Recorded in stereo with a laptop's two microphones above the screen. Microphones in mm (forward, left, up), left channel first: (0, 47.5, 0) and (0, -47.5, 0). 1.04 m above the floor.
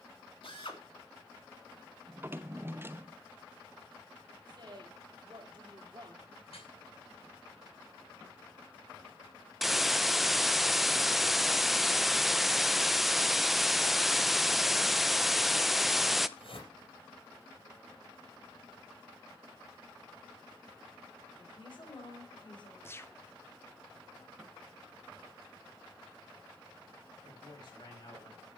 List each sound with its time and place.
0.4 s a drill: 65° left (ahead or behind), 2.5 m
2.1 s a drawer: 25° right (ahead or behind), 0.6 m
4.5 s a woman speaking: 50° right (ahead or behind), 3 m
6.5 s dripping: 90° left, 7 m
9.6 s a hiss: centre (ahead or behind), 0.6 m
16.4 s a whoosh: 65° left (ahead or behind), 5 m
21.4 s a woman speaking: 60° left (ahead or behind), 5 m
22.8 s a gunshot: 25° left (ahead or behind), 0.8 m
27.2 s a man speaking: 50° left (ahead or behind), 5.5 m